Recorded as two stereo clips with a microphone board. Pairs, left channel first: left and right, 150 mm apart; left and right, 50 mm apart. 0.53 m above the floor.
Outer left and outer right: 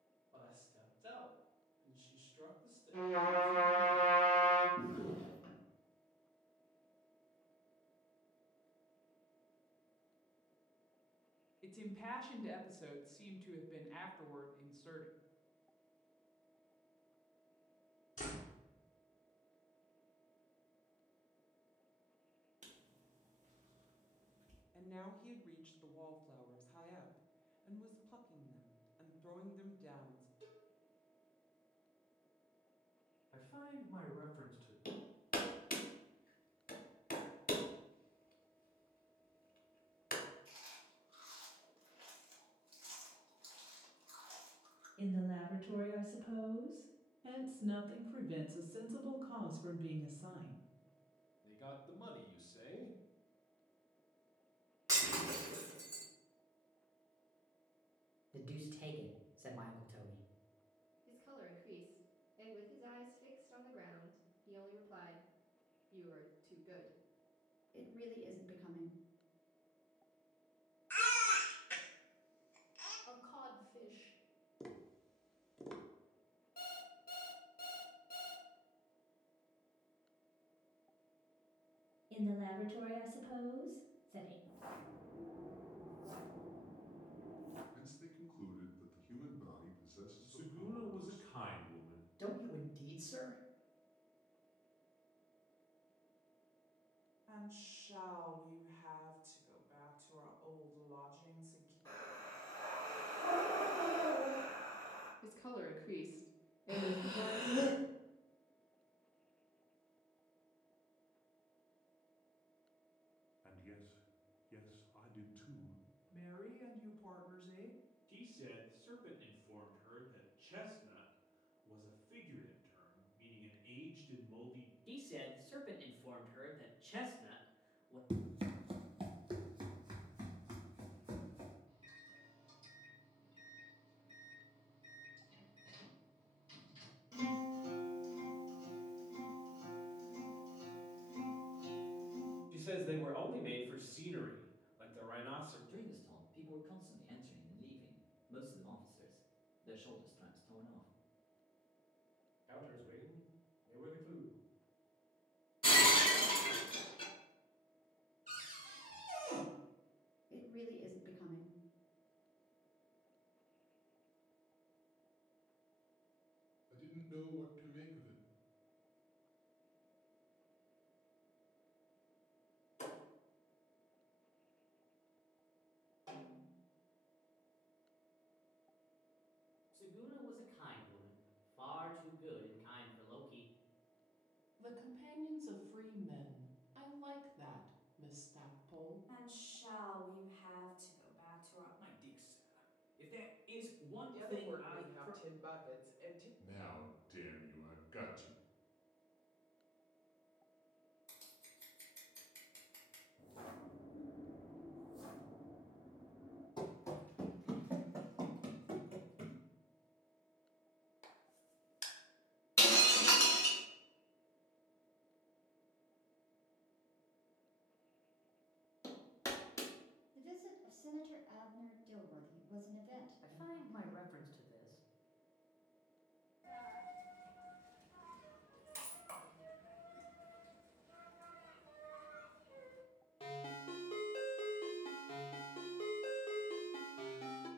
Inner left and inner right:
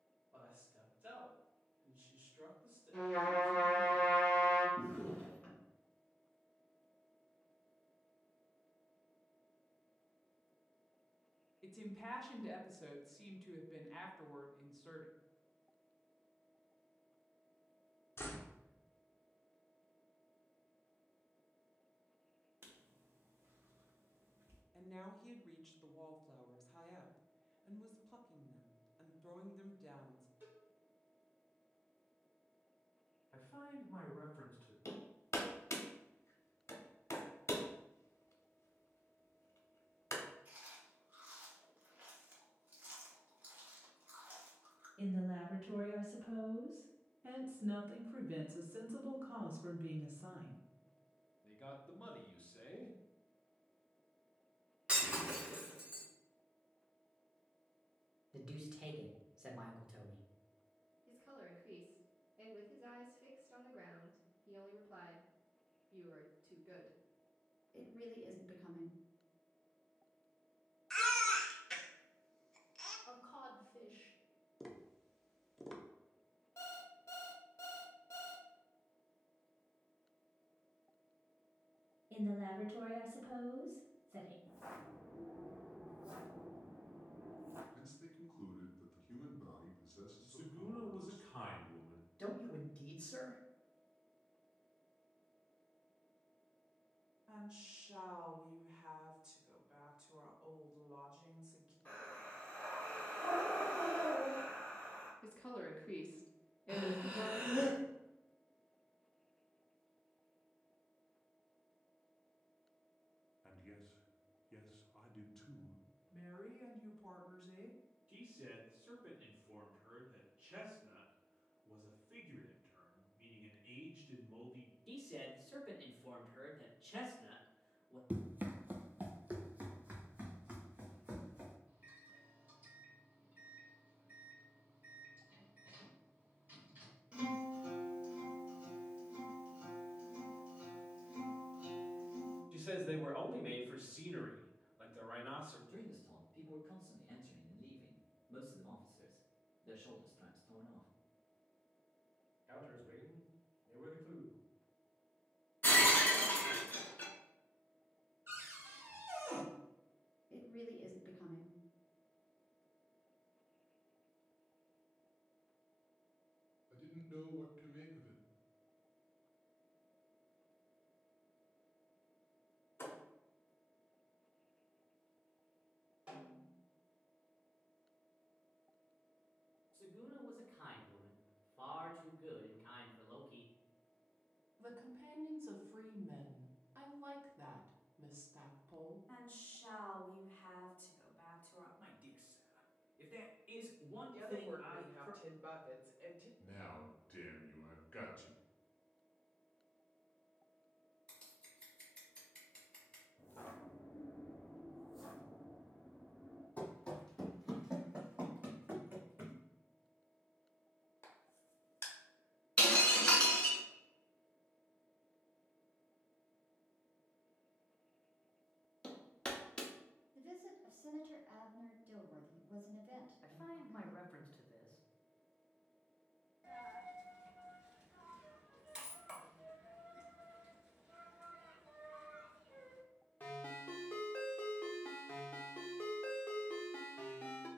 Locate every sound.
0.3 s a man speaking: 30° right (ahead or behind), 1.5 m
2.9 s a trumpet: 10° left (ahead or behind), 1.6 m
4.8 s a drawer: 25° left (ahead or behind), 1.9 m
11.6 s a woman speaking: 5° left (ahead or behind), 0.7 m
18.2 s a door slam: 55° left (ahead or behind), 0.7 m
22.6 s writing: 50° right (ahead or behind), 0.9 m
24.7 s a woman speaking: 10° left (ahead or behind), 0.6 m
30.4 s a cowbell: 40° right (ahead or behind), 1.9 m
33.3 s a man speaking: 35° left (ahead or behind), 1.4 m
34.9 s hammering: 75° left (ahead or behind), 0.7 m
40.5 s chewing: 35° right (ahead or behind), 1.1 m
45.0 s a woman speaking: 10° right (ahead or behind), 1.3 m
47.2 s a woman speaking: 35° right (ahead or behind), 0.8 m
51.4 s a man speaking: 25° left (ahead or behind), 0.7 m
54.9 s breaking glass: 25° right (ahead or behind), 1.8 m
58.3 s a man speaking: 10° right (ahead or behind), 1.2 m
61.1 s a woman speaking: 25° right (ahead or behind), 0.9 m
67.7 s a woman speaking: 10° left (ahead or behind), 1.7 m
70.9 s a baby crying: 15° left (ahead or behind), 0.7 m
73.1 s a woman speaking: 25° left (ahead or behind), 1.2 m
74.6 s tapping: 5° left (ahead or behind), 0.6 m
76.6 s an alarm clock: 80° left, 0.6 m
82.1 s a woman speaking: 40° right (ahead or behind), 1.0 m
84.5 s footsteps: 5° right (ahead or behind), 2.0 m; by 87.6 s 55° right (ahead or behind), 0.8 m
87.7 s a man speaking: 10° left (ahead or behind), 1.4 m
90.3 s a man speaking: 10° left (ahead or behind), 1.6 m
92.2 s a man speaking: 25° left (ahead or behind), 1.9 m
97.3 s a woman speaking: 20° right (ahead or behind), 1.5 m
101.8 s breathing: 25° left (ahead or behind), 1.9 m
105.2 s a woman speaking: 20° left (ahead or behind), 0.8 m
106.7 s breathing: 30° right (ahead or behind), 1.0 m
113.4 s a man speaking: 10° left (ahead or behind), 0.7 m
116.1 s a woman speaking: 5° left (ahead or behind), 1.2 m
118.1 s a man speaking: 30° right (ahead or behind), 1.5 m
124.9 s a man speaking: centre (ahead or behind), 1.5 m
128.1 s running footsteps: 35° right (ahead or behind), 0.6 m; by 131.5 s 25° right (ahead or behind), 2.5 m
131.7 s a microwave: 40° right (ahead or behind), 1.7 m
137.1 s a guitar: 25° right (ahead or behind), 1.9 m
142.5 s a man speaking: 15° right (ahead or behind), 1.8 m
145.7 s a man speaking: 10° left (ahead or behind), 1.1 m
152.5 s a man speaking: 25° right (ahead or behind), 1.7 m
155.6 s breaking glass: 40° left (ahead or behind), 0.7 m
158.3 s a cupboard door: 55° right (ahead or behind), 1.2 m
160.3 s a woman speaking: 20° left (ahead or behind), 0.7 m
166.7 s a man speaking: 30° right (ahead or behind), 1.7 m
172.8 s a thud: 50° left (ahead or behind), 0.7 m
176.1 s a snare drum: 25° right (ahead or behind), 1.8 m
179.7 s a man speaking: 20° left (ahead or behind), 1.4 m
184.6 s a woman speaking: 45° right (ahead or behind), 0.9 m
189.1 s a woman speaking: 30° left (ahead or behind), 1.3 m
191.8 s a man speaking: 30° right (ahead or behind), 1.4 m
194.1 s a woman speaking: 30° right (ahead or behind), 2.0 m
196.4 s a man speaking: 30° left (ahead or behind), 1.3 m
201.1 s scissors: 20° left (ahead or behind), 2 m
203.2 s footsteps: 35° left (ahead or behind), 1.2 m; by 206.5 s 10° right (ahead or behind), 3 m
206.6 s running footsteps: 30° left (ahead or behind), 0.9 m; by 209.4 s 45° right (ahead or behind), 1.7 m
211.0 s a crack: 50° left (ahead or behind), 0.8 m
212.6 s breaking glass: 20° left (ahead or behind), 1.7 m
218.8 s hammering: 20° left (ahead or behind), 0.7 m
220.2 s a woman speaking: 35° right (ahead or behind), 1.2 m
223.2 s a man speaking: 25° left (ahead or behind), 0.8 m
226.4 s a dropped coin: 20° right (ahead or behind), 1.1 m
233.2 s a ringtone: 40° left (ahead or behind), 0.9 m